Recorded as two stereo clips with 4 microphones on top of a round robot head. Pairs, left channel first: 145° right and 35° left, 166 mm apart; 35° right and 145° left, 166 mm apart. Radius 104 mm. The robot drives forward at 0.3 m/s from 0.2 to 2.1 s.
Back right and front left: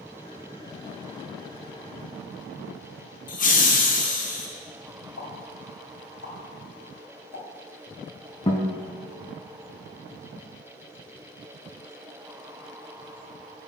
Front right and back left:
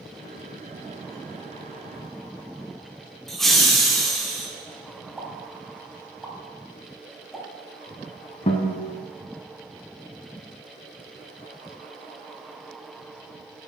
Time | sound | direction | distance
3.3 | laughter | 120° right | 1.5 m
5.2 | a pop | 125° right | 1.3 m
8.5 | a guitar | 85° right | 0.6 m